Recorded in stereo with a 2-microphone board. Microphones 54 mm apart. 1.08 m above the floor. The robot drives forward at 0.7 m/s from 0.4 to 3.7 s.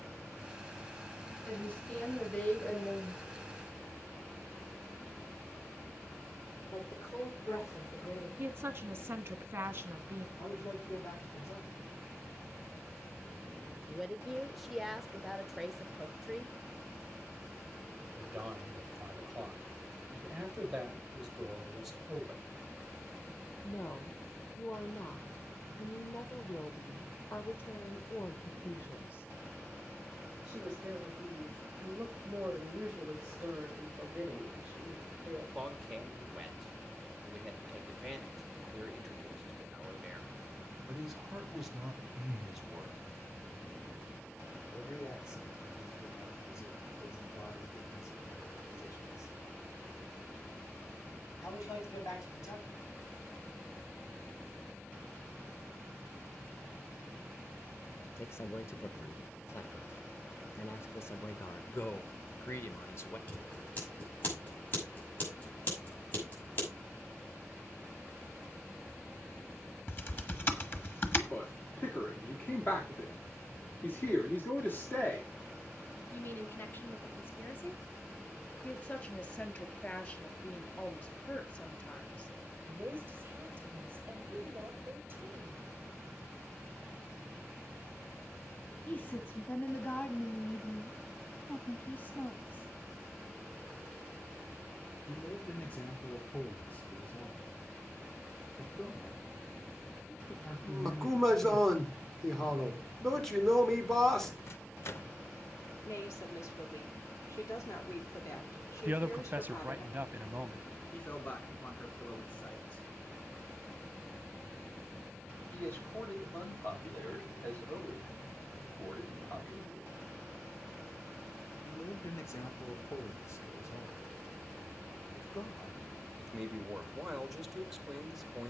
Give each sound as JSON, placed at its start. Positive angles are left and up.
{"t": 1.4, "sound": "a woman speaking", "side_deg": 30, "distance_m": 5.5}
{"t": 6.7, "sound": "a woman speaking", "side_deg": 80, "distance_m": 3.5}
{"t": 8.4, "sound": "a woman speaking", "side_deg": -45, "distance_m": 1.4}
{"t": 10.4, "sound": "a man speaking", "side_deg": 65, "distance_m": 3.5}
{"t": 13.9, "sound": "a woman speaking", "side_deg": -5, "distance_m": 0.7}
{"t": 18.2, "sound": "a man speaking", "side_deg": -10, "distance_m": 4.0}
{"t": 23.6, "sound": "a woman speaking", "side_deg": 45, "distance_m": 1.0}
{"t": 30.4, "sound": "a woman speaking", "side_deg": -15, "distance_m": 2.5}
{"t": 35.5, "sound": "a man speaking", "side_deg": -5, "distance_m": 2.0}
{"t": 40.9, "sound": "a man speaking", "side_deg": -10, "distance_m": 2.0}
{"t": 44.7, "sound": "a man speaking", "side_deg": 80, "distance_m": 6.0}
{"t": 51.4, "sound": "a man speaking", "side_deg": 85, "distance_m": 8.5}
{"t": 58.2, "sound": "a man speaking", "side_deg": 55, "distance_m": 0.8}
{"t": 61.7, "sound": "a man speaking", "side_deg": 55, "distance_m": 1.3}
{"t": 63.3, "sound": "scissors", "side_deg": 30, "distance_m": 6.0}
{"t": 69.9, "sound": "typing on a keyboard", "side_deg": 40, "distance_m": 1.2}
{"t": 71.3, "sound": "a man speaking", "side_deg": 35, "distance_m": 2.5}
{"t": 76.1, "sound": "a woman speaking", "side_deg": 35, "distance_m": 2.5}
{"t": 78.6, "sound": "a woman speaking", "side_deg": 30, "distance_m": 2.0}
{"t": 82.7, "sound": "a woman speaking", "side_deg": -40, "distance_m": 4.5}
{"t": 88.9, "sound": "a woman speaking", "side_deg": 35, "distance_m": 1.1}
{"t": 95.1, "sound": "a man speaking", "side_deg": 35, "distance_m": 3.0}
{"t": 100.6, "sound": "a man speaking", "side_deg": 5, "distance_m": 3.0}
{"t": 104.5, "sound": "a microwave", "side_deg": 55, "distance_m": 0.8}
{"t": 105.8, "sound": "a woman speaking", "side_deg": 75, "distance_m": 3.5}
{"t": 108.8, "sound": "a man speaking", "side_deg": -35, "distance_m": 0.7}
{"t": 110.9, "sound": "a man speaking", "side_deg": 40, "distance_m": 3.0}
{"t": 115.5, "sound": "a man speaking", "side_deg": 40, "distance_m": 6.5}
{"t": 121.6, "sound": "a man speaking", "side_deg": 65, "distance_m": 1.5}
{"t": 126.2, "sound": "a man speaking", "side_deg": -5, "distance_m": 2.5}